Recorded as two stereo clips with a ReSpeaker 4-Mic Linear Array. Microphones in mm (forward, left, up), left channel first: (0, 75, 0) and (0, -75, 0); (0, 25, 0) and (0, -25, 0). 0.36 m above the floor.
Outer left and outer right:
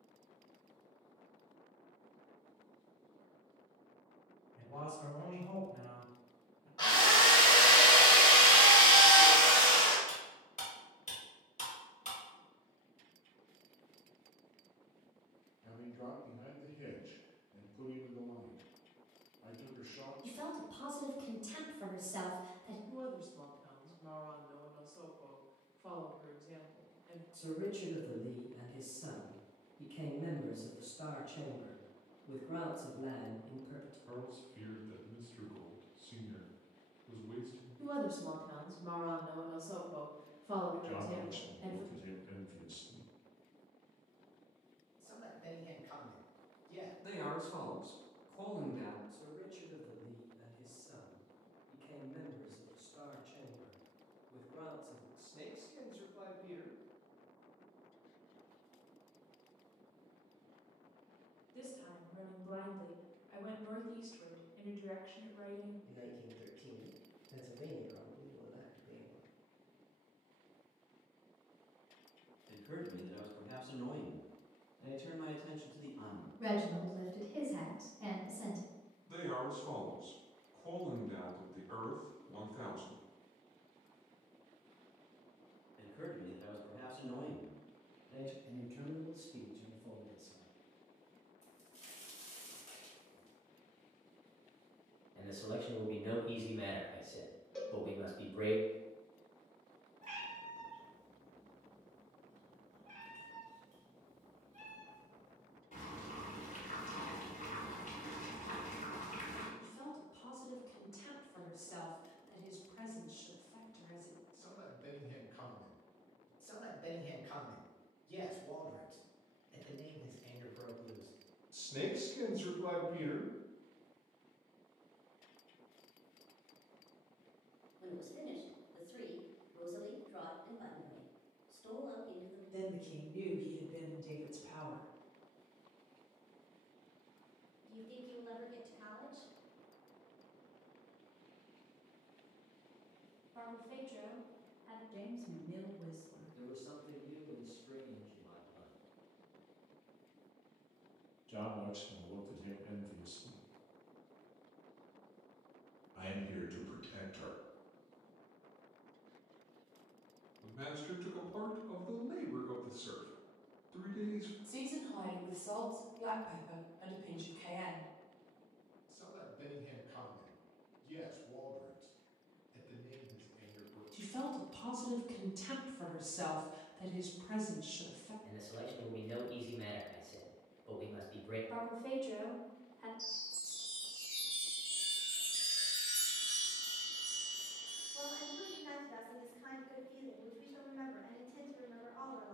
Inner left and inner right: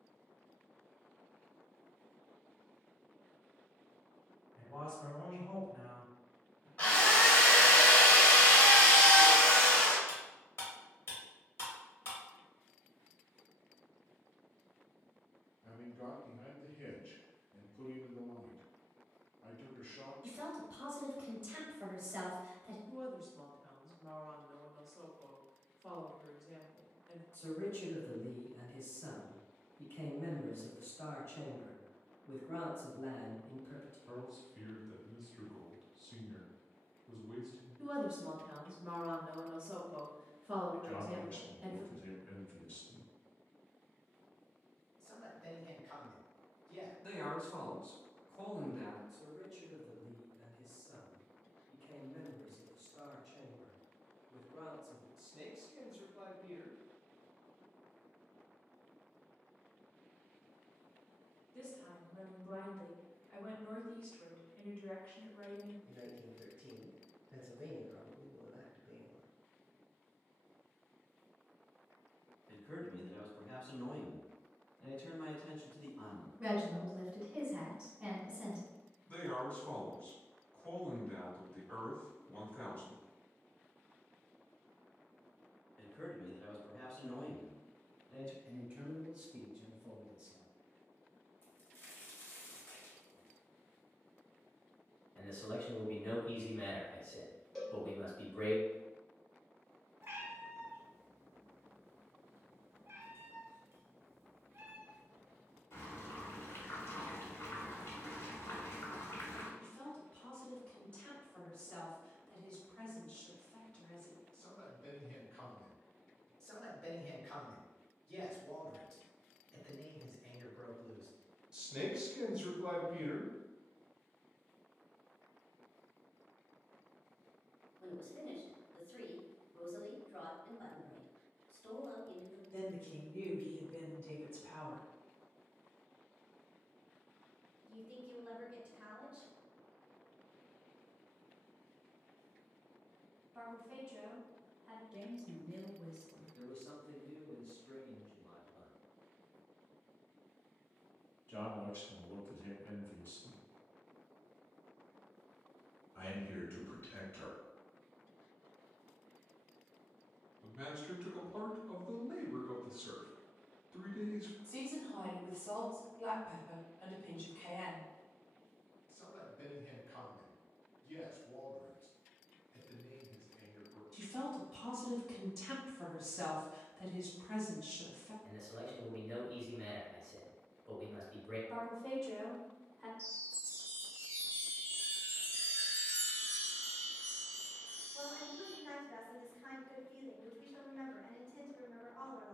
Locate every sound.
4.6 s a man speaking: 15° left (ahead or behind), 1.7 m
6.8 s a drill: 30° left (ahead or behind), 0.9 m
10.1 s cutlery clinking: 50° left (ahead or behind), 0.9 m
15.6 s a man speaking: 30° left (ahead or behind), 1.6 m
20.2 s a woman speaking: 25° right (ahead or behind), 0.8 m
22.9 s a woman speaking: 5° right (ahead or behind), 0.8 m
27.3 s a man speaking: 55° left (ahead or behind), 1.4 m
34.1 s a man speaking: 10° right (ahead or behind), 1.1 m
37.8 s a woman speaking: 25° right (ahead or behind), 1.3 m
40.8 s a man speaking: 30° left (ahead or behind), 1.2 m
45.0 s a man speaking: 15° left (ahead or behind), 1.6 m
47.0 s a man speaking: 25° left (ahead or behind), 0.9 m
49.1 s a man speaking: 5° right (ahead or behind), 1.5 m
55.2 s a man speaking: 10° right (ahead or behind), 1.1 m
61.5 s a woman speaking: 25° left (ahead or behind), 1.5 m
65.8 s a man speaking: 15° right (ahead or behind), 1.1 m
72.5 s a man speaking: 25° left (ahead or behind), 1.3 m
76.4 s a woman speaking: 20° right (ahead or behind), 1.1 m
79.1 s a man speaking: 30° left (ahead or behind), 1.6 m
85.8 s a man speaking: 15° left (ahead or behind), 1.1 m
88.5 s a man speaking: 20° right (ahead or behind), 1.0 m
91.4 s a crack: 50° left (ahead or behind), 1.0 m
95.2 s a man speaking: 25° left (ahead or behind), 1.4 m
97.5 s a cowbell: 5° left (ahead or behind), 0.8 m
100.0 s a cat meowing: 55° right (ahead or behind), 0.6 m
105.7 s boiling: 60° left (ahead or behind), 1.4 m
109.6 s a woman speaking: 20° left (ahead or behind), 1.4 m
114.3 s a man speaking: 15° left (ahead or behind), 1.6 m
116.4 s a man speaking: 10° left (ahead or behind), 1.7 m
121.5 s a man speaking: 15° right (ahead or behind), 1.0 m
127.8 s a woman speaking: 40° left (ahead or behind), 2.0 m
132.5 s a woman speaking: 40° left (ahead or behind), 1.7 m
137.7 s a woman speaking: 30° right (ahead or behind), 0.9 m
143.3 s a woman speaking: 15° right (ahead or behind), 1.2 m
144.9 s a woman speaking: 20° right (ahead or behind), 0.8 m
146.3 s a man speaking: 25° left (ahead or behind), 1.5 m
151.3 s a man speaking: 45° left (ahead or behind), 1.5 m
155.9 s a man speaking: 50° left (ahead or behind), 1.6 m
160.4 s a man speaking: 20° right (ahead or behind), 1.1 m
164.4 s a woman speaking: 35° left (ahead or behind), 1.8 m
168.9 s a man speaking: 45° left (ahead or behind), 1.9 m
173.9 s a woman speaking: centre (ahead or behind), 1.8 m
178.2 s a man speaking: 5° left (ahead or behind), 1.2 m
181.5 s a woman speaking: 5° left (ahead or behind), 1.1 m
183.0 s a chime: 40° left (ahead or behind), 1.9 m
187.9 s a woman speaking: 10° left (ahead or behind), 1.7 m